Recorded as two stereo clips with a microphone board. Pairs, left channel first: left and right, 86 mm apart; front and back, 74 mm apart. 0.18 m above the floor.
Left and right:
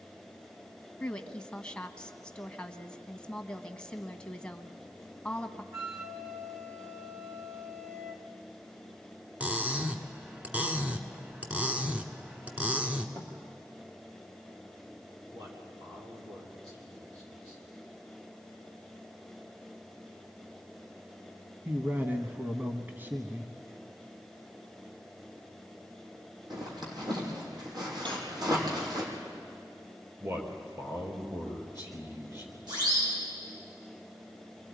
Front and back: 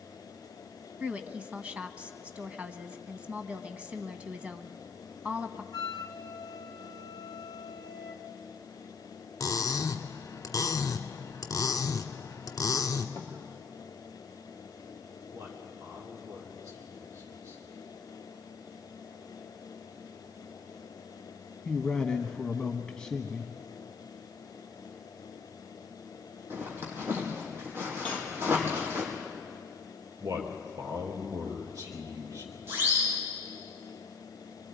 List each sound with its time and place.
1.0 s a woman speaking: 145° left, 1.0 m
5.7 s a flute: 30° right, 1.7 m
9.4 s cutlery clinking: 20° right, 1.2 m
13.2 s knocking: 55° right, 3 m
15.3 s a man speaking: 130° right, 8 m
21.6 s a man speaking: 65° right, 1.1 m
26.5 s a zipper: 125° right, 5 m
28.1 s cutlery clinking: 75° right, 3 m
30.2 s a man speaking: 140° right, 5 m
32.7 s a siren: 120° right, 9.5 m